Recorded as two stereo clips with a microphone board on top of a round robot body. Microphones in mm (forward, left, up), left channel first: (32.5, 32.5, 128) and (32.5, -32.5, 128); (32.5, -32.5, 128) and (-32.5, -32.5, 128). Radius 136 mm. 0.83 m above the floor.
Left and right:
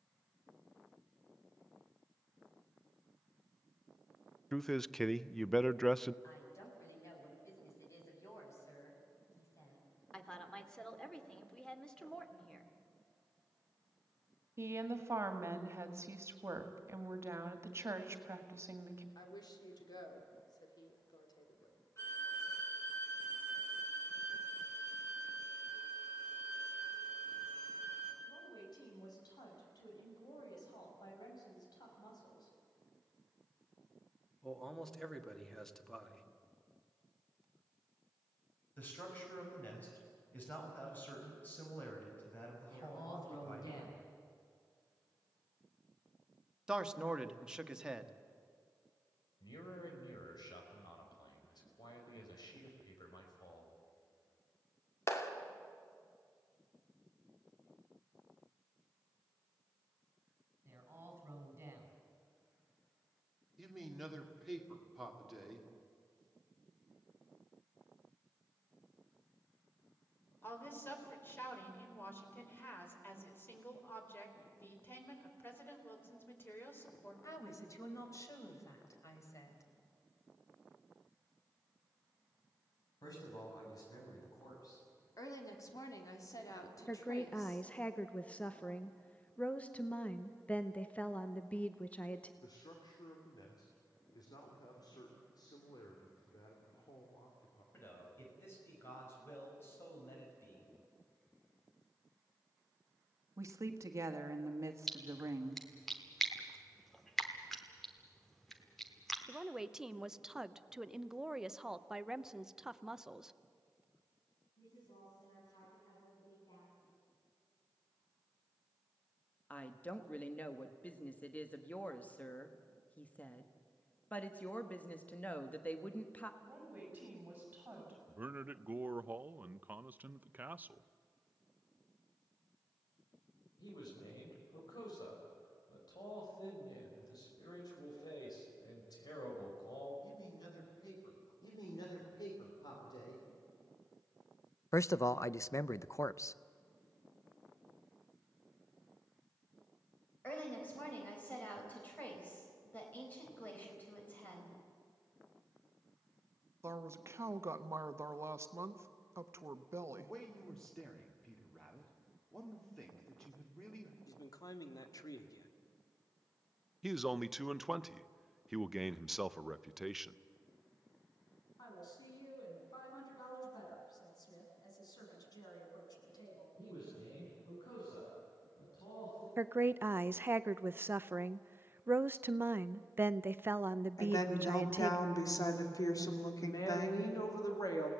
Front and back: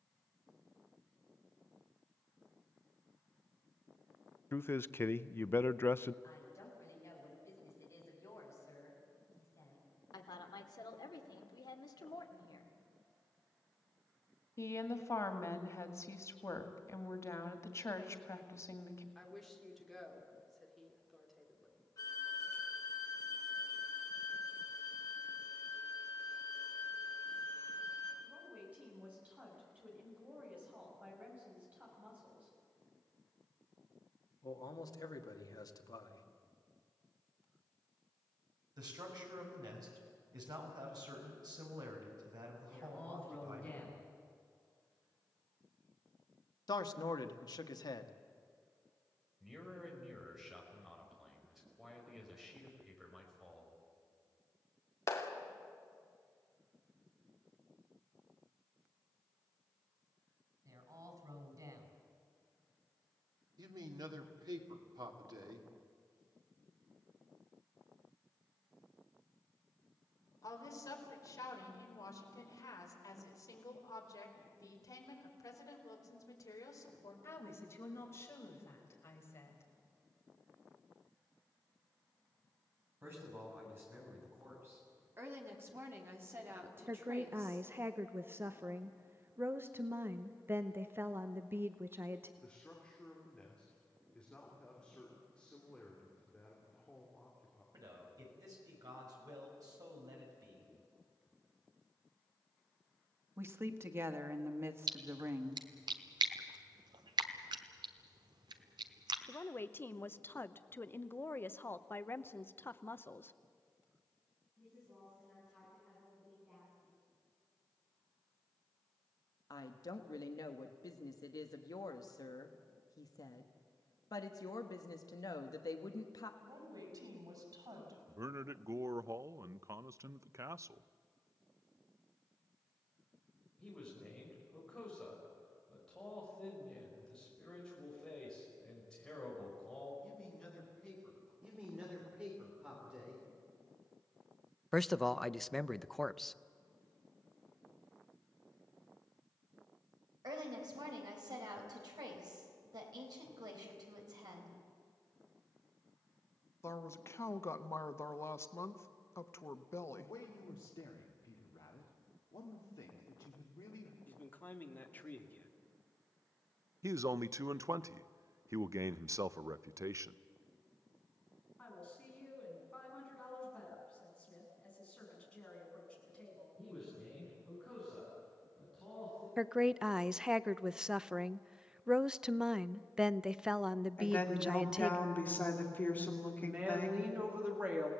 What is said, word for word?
Truth is, Kitty, you better dress it. He and the farm men had ceased work and were down at the church practicing the. I wish you to go, said he authoritatively. The runaway team was tugged to an inglorious halt by Remsen's tough muscles. Well, almost everybody has to buy. The structure of the nest is not without a certain similarity to that of the They're home all thrown occupied by. down. Star snorted and shook his head. Nearer and nearer shot the monoplane, as quietly as a sheet of paper might fall. They're all thrown down. Give me another paper, Papa Day. All his suffrage shouting in Washington has as its single object the attainment of President Wilson's material support. How is it you're not sure of that? I said. First of all, I dismembered the corpse. Early next morning I set out to Her trace... great eyes, haggard with suffering, rose to mine. Then they fell on the bead which I had... T- the structure of the nest is not without a certain similarity to that of the home occupied. No, if this be God's will, so let it be. We sleep together in the midst of the ring. The runaway team was tugged to an inglorious halt by Remsen's tough muscles. Missus Ralston untied the emerald green gown. I don't really know what business it is of yours, sir, he said. But it's your business to know that they wouldn't pop... The runaway team was tugged. Bernadette Gore Hall and Coniston at the castle. He was named Hokosa, a tall, thin man with a spiritual face and terrible call. Give me another paper. Give me another paper, Papa Day. First of all, I dismembered the corpse. Early next morning, I set out to trace the ancient glacier to its head. There was a cow got mired there last month, up to her belly. The way you were staring, Peter Rabbit, one would think that you had really... He's been climbing that tree again. He is only two and twenty. He will gain himself a reputation. I will see you in five hundred dollars better, said Smith, as his servant Jerry approached the table. He was named Hokosa, a tall... Her great eyes, haggard with suffering, rose to mine. Then they fell on the bead which I had taken. Down beside the fearsome-looking thing. Man leaned over the rail.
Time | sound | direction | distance
4.5 | a man speaking | 10° left | 0.7 m
6.2 | a woman speaking | 50° left | 7 m
10.1 | a woman speaking | 15° left | 2.5 m
14.6 | a woman speaking | 45° right | 2 m
19.1 | a woman speaking | 90° left | 3 m
22.0 | a violin | 45° left | 7 m
28.2 | a woman speaking | 110° left | 6.5 m
34.4 | a man speaking | 10° left | 2.5 m
38.8 | a man speaking | 155° left | 5.5 m
42.7 | a man speaking | 75° left | 7 m
46.7 | a man speaking | 10° right | 1.5 m
49.4 | a man speaking | 95° left | 5 m
55.1 | a clap | 45° left | 2.5 m
60.6 | a man speaking | 150° right | 4.5 m
63.6 | a man speaking | 175° right | 2.5 m
70.4 | a woman speaking | 35° left | 4.5 m
77.2 | a woman speaking | 50° left | 4 m
83.0 | a man speaking | 120° left | 8 m
85.2 | a woman speaking | 125° left | 3 m
86.9 | a woman speaking | 150° left | 1.0 m
92.4 | a man speaking | 80° left | 3 m
97.7 | a man speaking | 145° left | 6.5 m
103.4 | a woman speaking | 130° right | 1.7 m
104.9 | a splash | straight behind | 0.9 m
109.3 | a woman speaking | 15° right | 1.1 m
114.6 | a woman speaking | 95° left | 9.5 m
119.5 | a woman speaking | 25° left | 1.2 m
126.4 | a woman speaking | 160° right | 6.5 m
128.1 | a man speaking | 145° right | 0.6 m
133.6 | a man speaking | 80° left | 5.5 m
140.0 | a man speaking | 85° left | 8.5 m
141.4 | a man speaking | 105° left | 3.5 m
144.7 | a man speaking | 85° left | 0.6 m
150.2 | a woman speaking | 160° left | 4.5 m
156.6 | a woman speaking | 45° right | 1.2 m
160.0 | a man speaking | 10° left | 1.9 m
164.1 | a man speaking | 65° left | 1.7 m
166.8 | a man speaking | 170° right | 0.6 m
171.6 | a woman speaking | 75° left | 7.5 m
176.6 | a man speaking | 90° left | 8 m
179.4 | a woman speaking | 105° right | 0.8 m
184.0 | a woman speaking | 65° left | 2.5 m
186.4 | a woman speaking | 115° left | 2.5 m